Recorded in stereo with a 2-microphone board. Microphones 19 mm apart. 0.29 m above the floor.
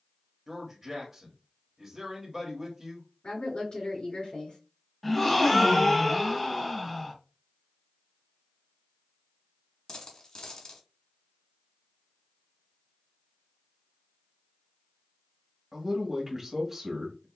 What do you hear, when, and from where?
0.5 s a man speaking: 15° right (ahead or behind), 1.1 m
3.2 s a woman speaking: 60° left (ahead or behind), 2.5 m
5.0 s a gasp: 5° left (ahead or behind), 0.9 m
9.9 s a dropped coin: 45° left (ahead or behind), 1.1 m
15.7 s a man speaking: 20° right (ahead or behind), 1.7 m